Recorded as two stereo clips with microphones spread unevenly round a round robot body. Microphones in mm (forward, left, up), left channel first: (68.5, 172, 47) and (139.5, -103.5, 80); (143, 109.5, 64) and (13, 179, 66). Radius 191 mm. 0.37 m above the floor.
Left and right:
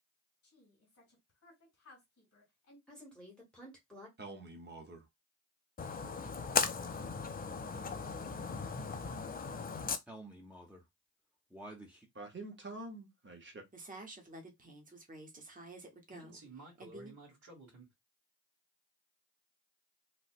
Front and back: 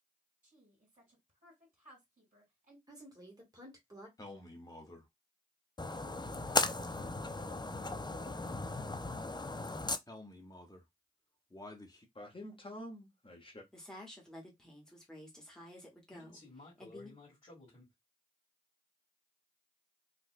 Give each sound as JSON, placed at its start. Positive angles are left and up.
{"t": 0.4, "sound": "a woman speaking", "azimuth_deg": 140, "distance_m": 2.5}
{"t": 2.9, "sound": "a woman speaking", "azimuth_deg": 175, "distance_m": 1.3}
{"t": 4.2, "sound": "a man speaking", "azimuth_deg": -60, "distance_m": 1.1}
{"t": 5.8, "sound": "a splash", "azimuth_deg": 40, "distance_m": 0.6}
{"t": 10.1, "sound": "a man speaking", "azimuth_deg": 20, "distance_m": 0.9}
{"t": 12.2, "sound": "a man speaking", "azimuth_deg": -45, "distance_m": 1.2}
{"t": 13.7, "sound": "a woman speaking", "azimuth_deg": -105, "distance_m": 0.9}
{"t": 16.1, "sound": "a man speaking", "azimuth_deg": -75, "distance_m": 1.6}